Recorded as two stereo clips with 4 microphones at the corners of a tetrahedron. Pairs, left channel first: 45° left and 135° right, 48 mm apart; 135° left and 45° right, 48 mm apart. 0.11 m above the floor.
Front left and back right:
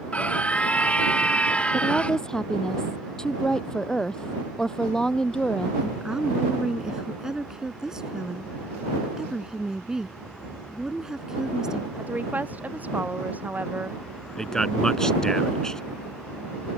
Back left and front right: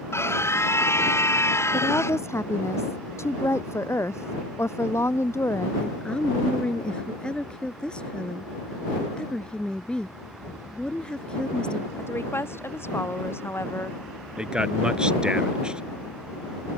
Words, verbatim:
But all this happiness, too bright for earth, or for long endurance. I'm wondering if whoever killed this fellow, whoever he may be, wouldn't have killed Mister At the request of his followers, however, it got much damaged.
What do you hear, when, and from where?
0.1 s a scream: 105° left; by 2.2 s 110° left
1.7 s a woman speaking: 120° left
5.8 s a woman speaking: 170° left
12.0 s a woman speaking: 170° left
14.4 s a man speaking: 10° right